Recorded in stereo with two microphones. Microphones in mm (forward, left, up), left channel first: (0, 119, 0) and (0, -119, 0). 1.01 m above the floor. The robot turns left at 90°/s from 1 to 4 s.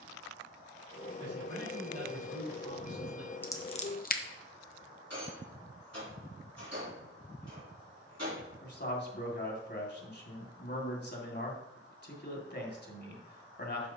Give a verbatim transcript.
Her sobs broke out afresh, and she murmured some inarticulate thanks to me for not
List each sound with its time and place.
1.2 s a man speaking: 70° right, 3.5 m; by 3.3 s 100° left, 3.5 m
3.4 s scissors: 10° left (ahead or behind), 0.8 m; by 4.2 s 35° left (ahead or behind), 0.8 m
5.1 s a rattle: 80° right, 3.5 m
8.6 s a man speaking: 45° left (ahead or behind), 1.9 m